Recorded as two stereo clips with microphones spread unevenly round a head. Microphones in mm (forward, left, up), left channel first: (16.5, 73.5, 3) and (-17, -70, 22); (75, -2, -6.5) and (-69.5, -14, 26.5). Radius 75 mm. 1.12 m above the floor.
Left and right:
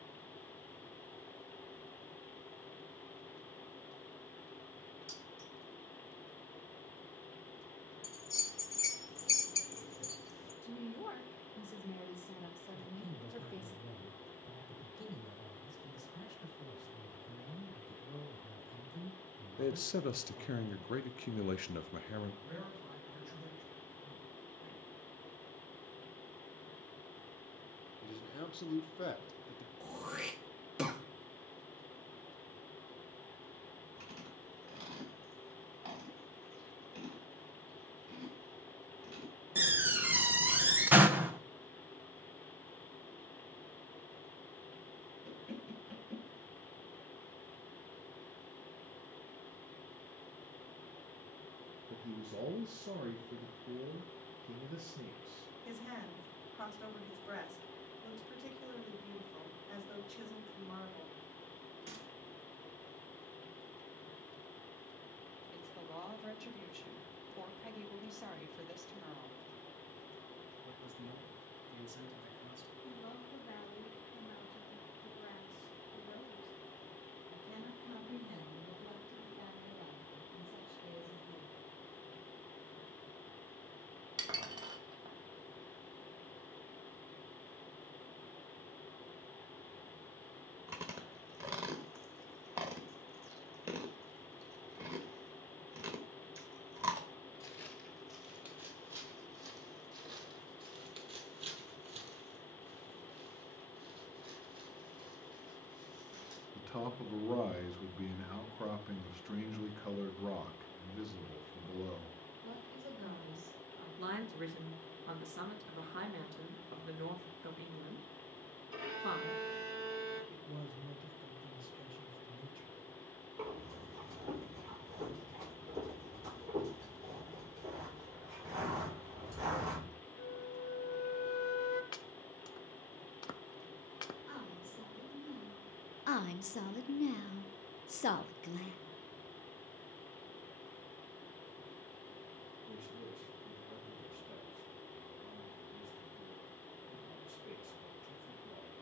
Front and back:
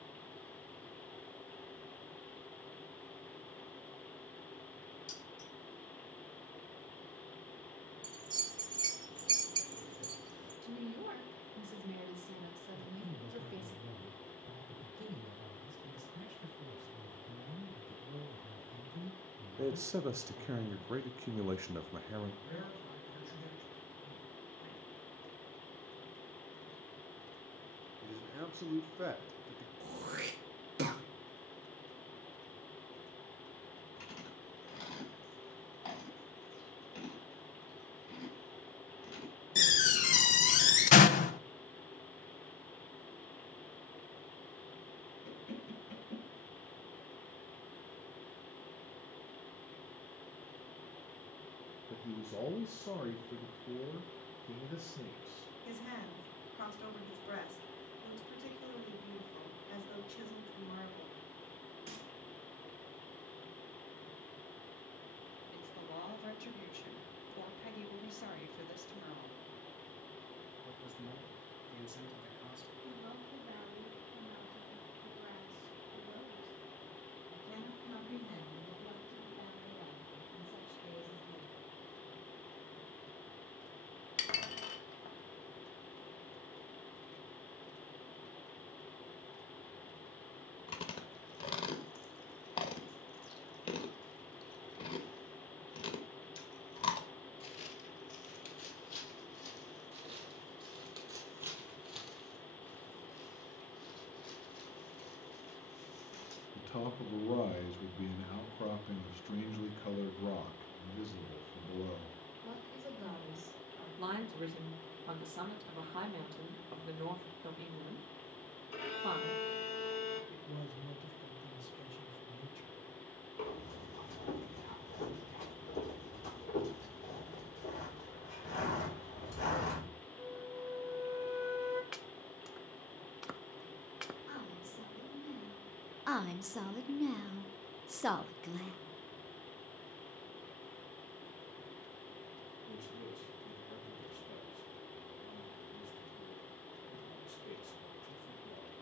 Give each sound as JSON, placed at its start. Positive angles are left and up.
{"t": 5.1, "sound": "keys jangling", "azimuth_deg": -30, "distance_m": 4.0}
{"t": 8.0, "sound": "a bell", "azimuth_deg": 120, "distance_m": 0.6}
{"t": 10.6, "sound": "a woman speaking", "azimuth_deg": 150, "distance_m": 1.1}
{"t": 12.7, "sound": "a man speaking", "azimuth_deg": 140, "distance_m": 1.9}
{"t": 19.6, "sound": "a man speaking", "azimuth_deg": 110, "distance_m": 0.5}
{"t": 22.4, "sound": "a man speaking", "azimuth_deg": -20, "distance_m": 5.5}
{"t": 28.0, "sound": "a man speaking", "azimuth_deg": 105, "distance_m": 0.7}
{"t": 29.8, "sound": "throat clearing", "azimuth_deg": 175, "distance_m": 1.1}
{"t": 34.0, "sound": "chewing", "azimuth_deg": -50, "distance_m": 3.5}
{"t": 39.5, "sound": "a door slam", "azimuth_deg": -25, "distance_m": 0.5}
{"t": 45.2, "sound": "knocking", "azimuth_deg": -10, "distance_m": 6.0}
{"t": 51.9, "sound": "a man speaking", "azimuth_deg": -65, "distance_m": 0.9}
{"t": 55.6, "sound": "a woman speaking", "azimuth_deg": -15, "distance_m": 3.0}
{"t": 61.9, "sound": "a gunshot", "azimuth_deg": -140, "distance_m": 2.0}
{"t": 65.5, "sound": "a woman speaking", "azimuth_deg": -15, "distance_m": 1.5}
{"t": 70.7, "sound": "a man speaking", "azimuth_deg": -90, "distance_m": 1.6}
{"t": 72.8, "sound": "a woman speaking", "azimuth_deg": 135, "distance_m": 1.4}
{"t": 77.3, "sound": "a woman speaking", "azimuth_deg": -30, "distance_m": 3.0}
{"t": 84.2, "sound": "dishes clattering", "azimuth_deg": -40, "distance_m": 0.9}
{"t": 90.7, "sound": "chewing", "azimuth_deg": -50, "distance_m": 1.0}
{"t": 97.4, "sound": "footsteps", "azimuth_deg": 20, "distance_m": 1.1}
{"t": 99.9, "sound": "footsteps", "azimuth_deg": -160, "distance_m": 1.8}
{"t": 106.5, "sound": "a man speaking", "azimuth_deg": -10, "distance_m": 0.9}
{"t": 112.4, "sound": "a woman speaking", "azimuth_deg": -105, "distance_m": 2.5}
{"t": 114.0, "sound": "a woman speaking", "azimuth_deg": -115, "distance_m": 1.3}
{"t": 118.7, "sound": "a violin", "azimuth_deg": -40, "distance_m": 3.5}
{"t": 120.3, "sound": "a man speaking", "azimuth_deg": -45, "distance_m": 3.0}
{"t": 123.4, "sound": "breathing", "azimuth_deg": -35, "distance_m": 4.0}
{"t": 130.2, "sound": "a flute", "azimuth_deg": 110, "distance_m": 0.7}
{"t": 131.9, "sound": "chopping", "azimuth_deg": 80, "distance_m": 0.5}
{"t": 134.3, "sound": "a woman speaking", "azimuth_deg": -25, "distance_m": 4.0}
{"t": 136.1, "sound": "a woman speaking", "azimuth_deg": 85, "distance_m": 0.6}
{"t": 142.6, "sound": "a man speaking", "azimuth_deg": -20, "distance_m": 6.0}